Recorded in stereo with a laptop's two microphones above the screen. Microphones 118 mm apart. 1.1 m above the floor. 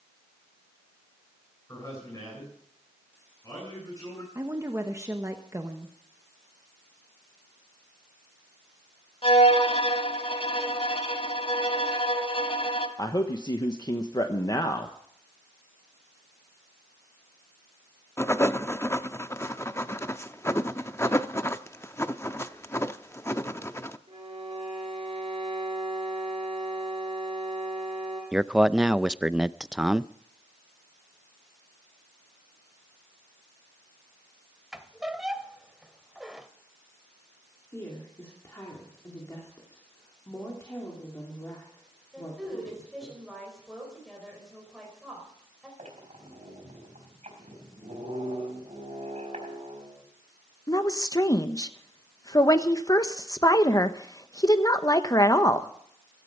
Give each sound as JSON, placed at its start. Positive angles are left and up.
{"t": 1.7, "sound": "a man speaking", "side_deg": 30, "distance_m": 10.0}
{"t": 4.3, "sound": "a woman speaking", "side_deg": -25, "distance_m": 1.0}
{"t": 9.2, "sound": "a violin", "side_deg": 60, "distance_m": 1.7}
{"t": 13.0, "sound": "a man speaking", "side_deg": 35, "distance_m": 1.2}
{"t": 18.2, "sound": "writing", "side_deg": 25, "distance_m": 0.6}
{"t": 24.1, "sound": "a violin", "side_deg": -60, "distance_m": 7.0}
{"t": 28.3, "sound": "a man speaking", "side_deg": -5, "distance_m": 0.5}
{"t": 34.7, "sound": "a squeak", "side_deg": -5, "distance_m": 1.4}
{"t": 37.7, "sound": "a woman speaking", "side_deg": 25, "distance_m": 3.0}
{"t": 42.1, "sound": "a woman speaking", "side_deg": 0, "distance_m": 5.0}
{"t": 45.8, "sound": "a squeak", "side_deg": -85, "distance_m": 4.5}
{"t": 50.7, "sound": "a woman speaking", "side_deg": 35, "distance_m": 1.2}